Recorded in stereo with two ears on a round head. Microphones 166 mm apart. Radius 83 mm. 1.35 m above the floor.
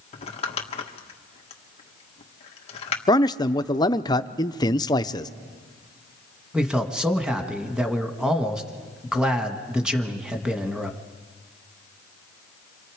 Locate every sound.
0.1 s crumpling: 30° left (ahead or behind), 1.5 m
3.1 s a man speaking: 20° left (ahead or behind), 0.6 m
6.5 s a man speaking: 5° right (ahead or behind), 1.4 m